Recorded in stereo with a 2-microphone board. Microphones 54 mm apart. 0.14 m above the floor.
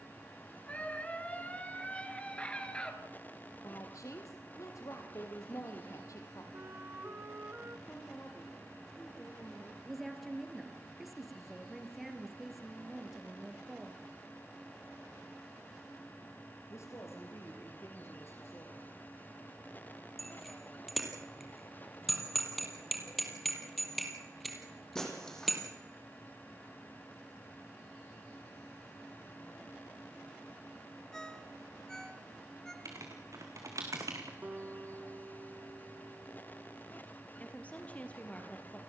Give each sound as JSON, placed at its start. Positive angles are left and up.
{"t": 0.7, "sound": "a scream", "side_deg": 25, "distance_m": 1.6}
{"t": 3.6, "sound": "a woman speaking", "side_deg": 70, "distance_m": 4.0}
{"t": 6.5, "sound": "a flute", "side_deg": -40, "distance_m": 1.4}
{"t": 7.9, "sound": "a woman speaking", "side_deg": 40, "distance_m": 3.5}
{"t": 9.8, "sound": "a woman speaking", "side_deg": 0, "distance_m": 2.5}
{"t": 16.7, "sound": "a woman speaking", "side_deg": 60, "distance_m": 3.0}
{"t": 20.2, "sound": "a bicycle bell", "side_deg": 0, "distance_m": 3.0}
{"t": 24.9, "sound": "breaking glass", "side_deg": 10, "distance_m": 4.5}
{"t": 31.1, "sound": "a ringtone", "side_deg": 10, "distance_m": 1.5}
{"t": 32.9, "sound": "writing", "side_deg": -65, "distance_m": 3.0}
{"t": 34.4, "sound": "a guitar", "side_deg": -30, "distance_m": 0.7}
{"t": 37.4, "sound": "a woman speaking", "side_deg": 25, "distance_m": 2.5}